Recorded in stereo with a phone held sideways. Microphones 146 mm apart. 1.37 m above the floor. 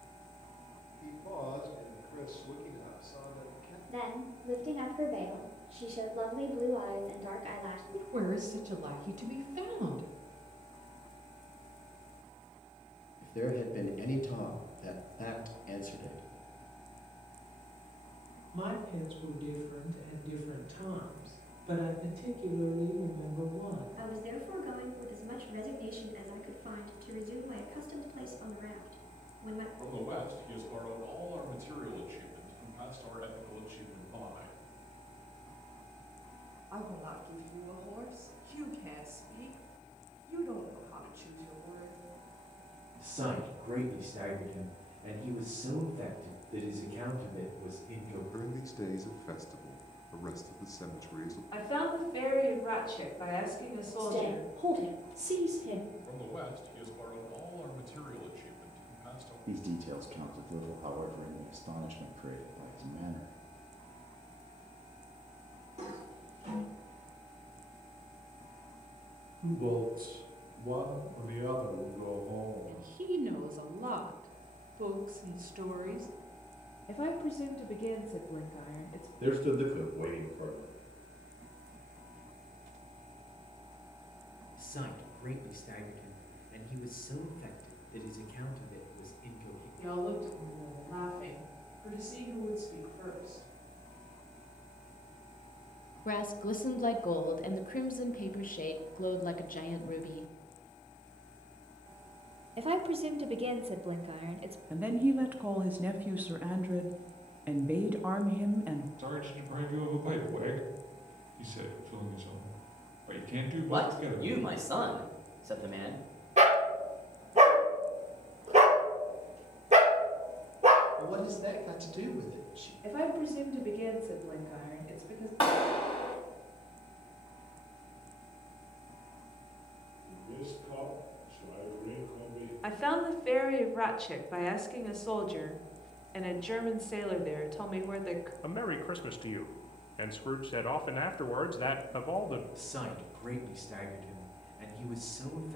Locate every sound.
1.0 s a man speaking: 70° left (ahead or behind), 1.3 m
3.9 s a woman speaking: 45° right (ahead or behind), 2.5 m
7.9 s a woman speaking: 70° right (ahead or behind), 1.1 m
13.2 s a man speaking: 70° left (ahead or behind), 1.1 m
18.5 s a woman speaking: 40° right (ahead or behind), 3.5 m
24.0 s a woman speaking: 75° right (ahead or behind), 2.5 m
29.8 s a man speaking: 20° right (ahead or behind), 2.5 m
36.7 s a woman speaking: 20° right (ahead or behind), 1.5 m
43.0 s a man speaking: 45° right (ahead or behind), 3 m
48.3 s a man speaking: 25° left (ahead or behind), 0.6 m
51.5 s a woman speaking: 35° left (ahead or behind), 2.5 m
54.0 s a woman speaking: 50° right (ahead or behind), 2.5 m
56.1 s a man speaking: 15° left (ahead or behind), 1.2 m
59.5 s a man speaking: 60° right (ahead or behind), 0.6 m
65.8 s a toilet flushing: 45° right (ahead or behind), 3 m
69.4 s a man speaking: 85° right, 1.6 m
72.7 s a woman speaking: 75° right (ahead or behind), 1.0 m
76.9 s a woman speaking: 45° left (ahead or behind), 0.6 m
79.2 s a man speaking: 75° right (ahead or behind), 3 m
84.6 s a man speaking: 80° left, 1.3 m
89.8 s a woman speaking: 15° left (ahead or behind), 3 m
96.0 s a woman speaking: 70° left (ahead or behind), 0.7 m
102.6 s a woman speaking: 45° right (ahead or behind), 0.7 m
104.7 s a woman speaking: 10° right (ahead or behind), 0.6 m
109.0 s a man speaking: 60° right (ahead or behind), 1.4 m
113.7 s a man speaking: 20° right (ahead or behind), 1.4 m
116.4 s a dog barking: 50° right (ahead or behind), 1.4 m
121.0 s a man speaking: 40° right (ahead or behind), 1.5 m
122.8 s a woman speaking: 15° right (ahead or behind), 3 m
125.4 s a clap: 35° left (ahead or behind), 1.4 m
130.0 s a man speaking: 40° right (ahead or behind), 3.5 m
132.6 s a woman speaking: 5° left (ahead or behind), 0.9 m
138.4 s a man speaking: 35° left (ahead or behind), 0.6 m
142.6 s a man speaking: centre (ahead or behind), 1.8 m